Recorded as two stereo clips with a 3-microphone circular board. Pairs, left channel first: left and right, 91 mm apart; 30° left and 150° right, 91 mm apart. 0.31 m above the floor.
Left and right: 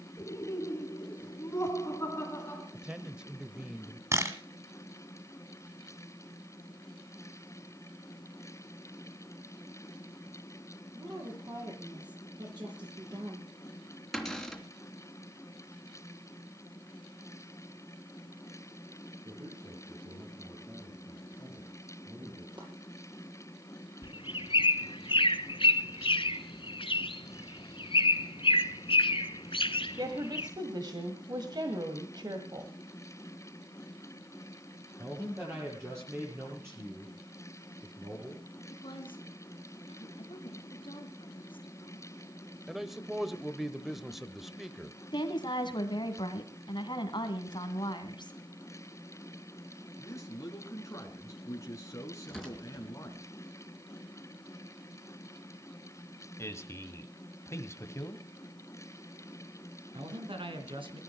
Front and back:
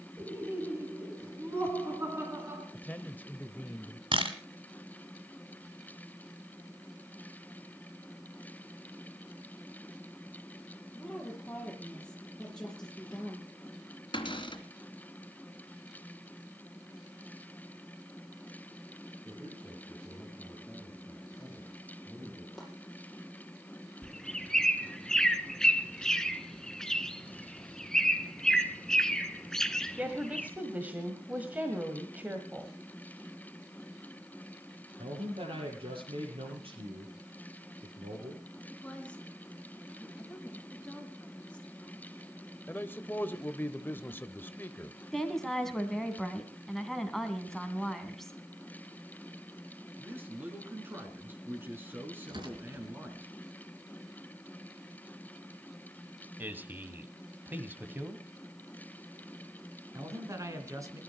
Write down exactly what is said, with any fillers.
Attendants intervened. What are the quietness? Let justice be done. Yet her disposition was generally cheerful. Tell him that I have just made known to you, if noble. It was whoever made the dog fight. And I suppose it will be the business of the speaker. Sandy's eyes were very bright, and I had an audience on wires. This little contrivance, which is so simple and light. Is he pleased with you? Tell him that I have just made...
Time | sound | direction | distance
0.2 | laughter | 150° left | 2.5 m
2.7 | a man speaking | 20° right | 0.9 m
4.1 | a camera shutter | 145° right | 1.7 m
10.9 | a woman speaking | 50° right | 7.5 m
14.1 | a cupboard door | straight ahead | 2.5 m
19.2 | a man speaking | 70° right | 7.5 m
22.6 | chopping | 55° right | 8.5 m
24.0 | a bird | 115° left | 0.9 m
30.0 | a woman speaking | 80° right | 1.8 m
35.0 | a man speaking | 155° right | 8 m
38.7 | a woman speaking | 105° left | 4 m
42.7 | a man speaking | 5° right | 1.0 m
45.1 | a woman speaking | 115° left | 2.5 m
50.0 | a man speaking | 145° left | 3 m
52.3 | tearing paper | straight behind | 5 m
56.4 | a man speaking | 145° left | 1.6 m
59.9 | a man speaking | 95° right | 3 m